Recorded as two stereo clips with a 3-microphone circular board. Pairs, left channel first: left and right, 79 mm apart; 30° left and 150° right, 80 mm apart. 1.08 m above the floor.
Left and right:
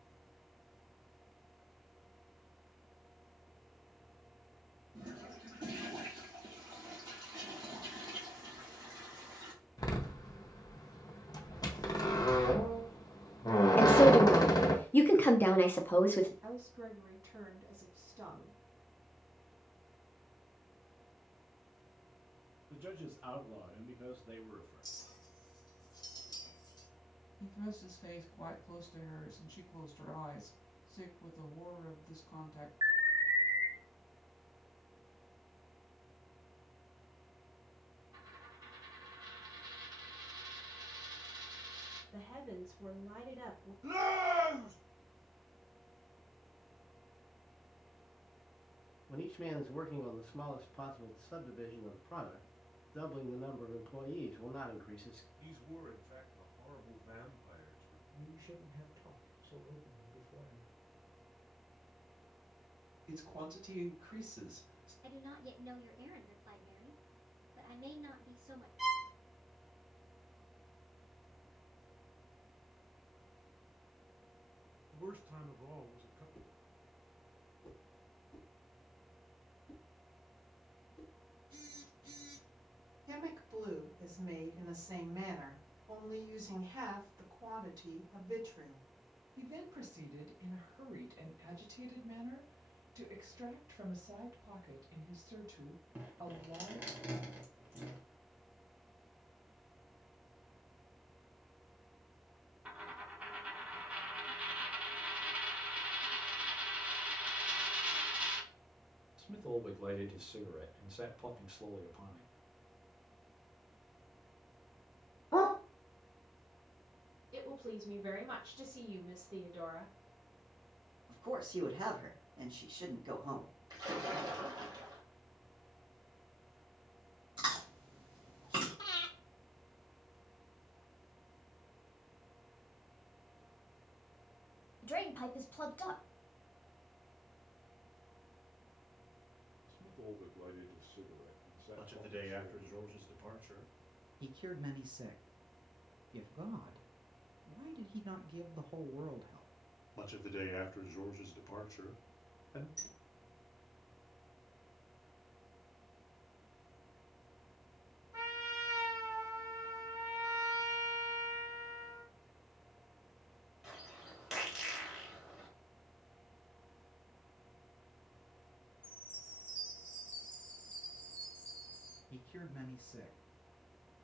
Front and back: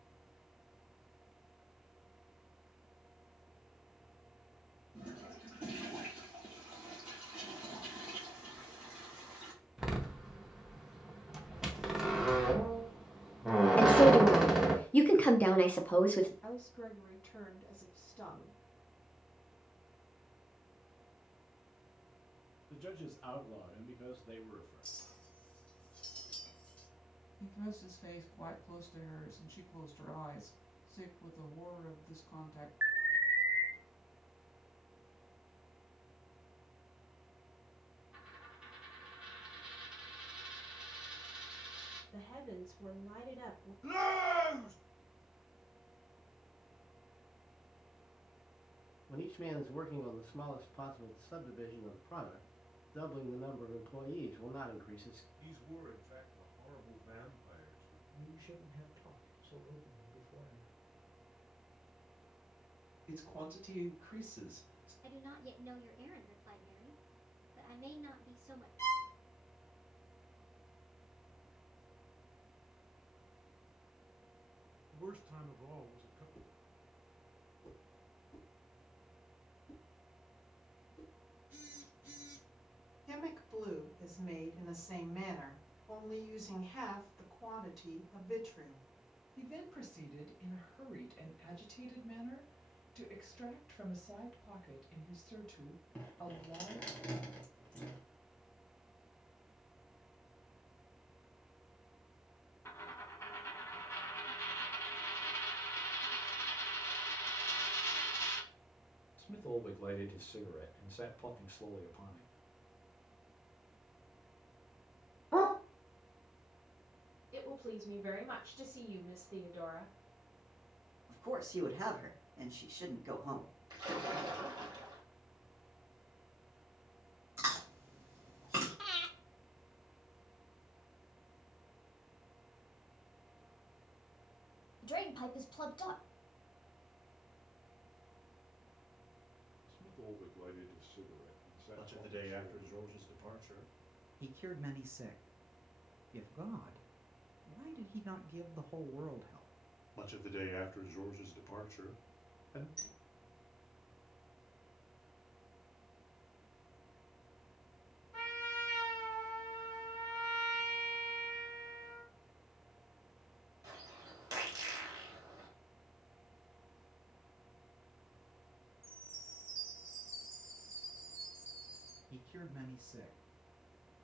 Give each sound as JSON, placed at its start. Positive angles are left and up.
{"t": 5.0, "sound": "a toilet flushing", "azimuth_deg": -75, "distance_m": 1.3}
{"t": 9.8, "sound": "a door slam", "azimuth_deg": 125, "distance_m": 0.6}
{"t": 13.8, "sound": "a woman speaking", "azimuth_deg": 70, "distance_m": 0.5}
{"t": 16.4, "sound": "a woman speaking", "azimuth_deg": -45, "distance_m": 1.6}
{"t": 22.7, "sound": "a man speaking", "azimuth_deg": -50, "distance_m": 0.7}
{"t": 24.8, "sound": "a clink", "azimuth_deg": 100, "distance_m": 0.5}
{"t": 27.4, "sound": "a woman speaking", "azimuth_deg": 70, "distance_m": 1.2}
{"t": 32.8, "sound": "an alarm", "azimuth_deg": -80, "distance_m": 0.7}
{"t": 38.1, "sound": "a dropped coin", "azimuth_deg": -75, "distance_m": 1.0}
{"t": 42.1, "sound": "a woman speaking", "azimuth_deg": -45, "distance_m": 1.1}
{"t": 43.8, "sound": "a shout", "azimuth_deg": -50, "distance_m": 1.7}
{"t": 49.1, "sound": "a man speaking", "azimuth_deg": 30, "distance_m": 0.6}
{"t": 55.4, "sound": "a man speaking", "azimuth_deg": -95, "distance_m": 1.8}
{"t": 58.1, "sound": "a man speaking", "azimuth_deg": -125, "distance_m": 1.2}
{"t": 63.1, "sound": "a man speaking", "azimuth_deg": -80, "distance_m": 2.5}
{"t": 65.0, "sound": "a woman speaking", "azimuth_deg": -95, "distance_m": 2.0}
{"t": 68.8, "sound": "a violin", "azimuth_deg": -15, "distance_m": 1.1}
{"t": 74.9, "sound": "a man speaking", "azimuth_deg": -110, "distance_m": 0.6}
{"t": 76.3, "sound": "a whoosh", "azimuth_deg": 15, "distance_m": 1.0}
{"t": 81.5, "sound": "a phone buzzing", "azimuth_deg": -85, "distance_m": 1.7}
{"t": 83.1, "sound": "a woman speaking", "azimuth_deg": -65, "distance_m": 2.0}
{"t": 89.4, "sound": "a woman speaking", "azimuth_deg": -55, "distance_m": 1.8}
{"t": 96.0, "sound": "dripping", "azimuth_deg": -40, "distance_m": 1.2}
{"t": 102.7, "sound": "a dropped coin", "azimuth_deg": -20, "distance_m": 0.6}
{"t": 109.2, "sound": "a man speaking", "azimuth_deg": -15, "distance_m": 0.9}
{"t": 115.3, "sound": "a dog barking", "azimuth_deg": 100, "distance_m": 0.6}
{"t": 117.3, "sound": "a woman speaking", "azimuth_deg": -100, "distance_m": 1.3}
{"t": 121.1, "sound": "a man speaking", "azimuth_deg": -100, "distance_m": 1.0}
{"t": 123.7, "sound": "a splash", "azimuth_deg": -120, "distance_m": 1.2}
{"t": 127.4, "sound": "chewing", "azimuth_deg": -95, "distance_m": 1.2}
{"t": 128.8, "sound": "breathing", "azimuth_deg": 125, "distance_m": 0.6}
{"t": 134.8, "sound": "a woman speaking", "azimuth_deg": 25, "distance_m": 0.7}
{"t": 139.7, "sound": "a man speaking", "azimuth_deg": -50, "distance_m": 1.8}
{"t": 141.8, "sound": "a man speaking", "azimuth_deg": -155, "distance_m": 1.0}
{"t": 144.2, "sound": "a man speaking", "azimuth_deg": -90, "distance_m": 0.6}
{"t": 150.0, "sound": "a man speaking", "azimuth_deg": 70, "distance_m": 0.7}
{"t": 152.8, "sound": "a squeak", "azimuth_deg": -55, "distance_m": 1.0}
{"t": 158.1, "sound": "a trumpet", "azimuth_deg": -55, "distance_m": 2.5}
{"t": 163.6, "sound": "a bird", "azimuth_deg": -175, "distance_m": 1.2}
{"t": 168.8, "sound": "a chime", "azimuth_deg": 160, "distance_m": 0.8}
{"t": 172.1, "sound": "a man speaking", "azimuth_deg": 145, "distance_m": 0.7}